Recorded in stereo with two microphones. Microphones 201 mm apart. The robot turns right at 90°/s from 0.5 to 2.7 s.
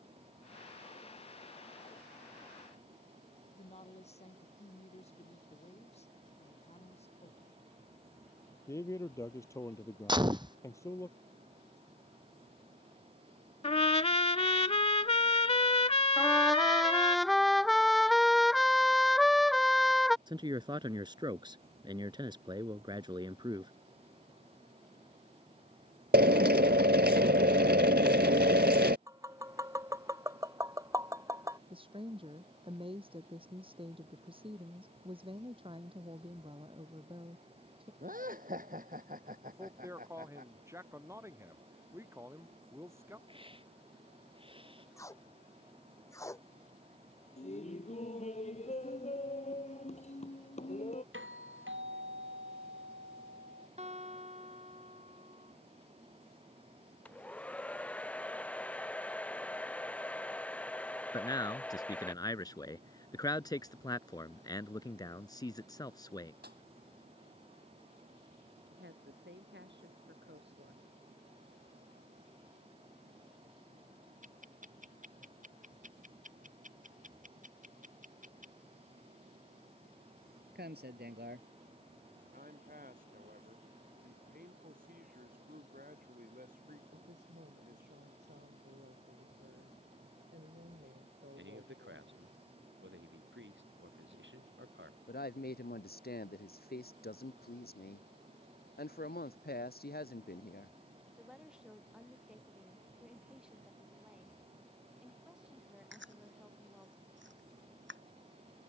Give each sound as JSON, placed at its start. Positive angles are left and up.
{"t": 3.6, "sound": "a woman speaking", "side_deg": 35}
{"t": 8.7, "sound": "a man speaking", "side_deg": 15}
{"t": 10.1, "sound": "a gunshot", "side_deg": -25}
{"t": 13.6, "sound": "a trumpet", "side_deg": 30}
{"t": 16.2, "sound": "a trumpet", "side_deg": 0}
{"t": 20.3, "sound": "a man speaking", "side_deg": -25}
{"t": 26.1, "sound": "a drill", "side_deg": -60}
{"t": 29.1, "sound": "tapping", "side_deg": -15}
{"t": 31.7, "sound": "a woman speaking", "side_deg": -25}
{"t": 38.0, "sound": "laughter", "side_deg": -45}
{"t": 39.4, "sound": "a man speaking", "side_deg": -15}
{"t": 43.3, "sound": "a hiss", "side_deg": -25}
{"t": 45.0, "sound": "tape being pulled", "side_deg": 15}
{"t": 47.4, "sound": "laughter", "side_deg": 35}
{"t": 51.1, "sound": "a doorbell", "side_deg": -80}
{"t": 53.8, "sound": "a guitar", "side_deg": -35}
{"t": 57.0, "sound": "a hair dryer", "side_deg": 5}
{"t": 61.1, "sound": "a man speaking", "side_deg": 20}
{"t": 66.4, "sound": "a pop", "side_deg": -55}
{"t": 68.7, "sound": "a woman speaking", "side_deg": -65}
{"t": 74.2, "sound": "ticking", "side_deg": -40}
{"t": 80.5, "sound": "a man speaking", "side_deg": -55}
{"t": 82.1, "sound": "a man speaking", "side_deg": -45}
{"t": 86.9, "sound": "a woman speaking", "side_deg": -60}
{"t": 91.4, "sound": "a man speaking", "side_deg": -70}
{"t": 95.1, "sound": "a woman speaking", "side_deg": 55}
{"t": 101.2, "sound": "a woman speaking", "side_deg": -5}
{"t": 105.9, "sound": "chewing", "side_deg": -75}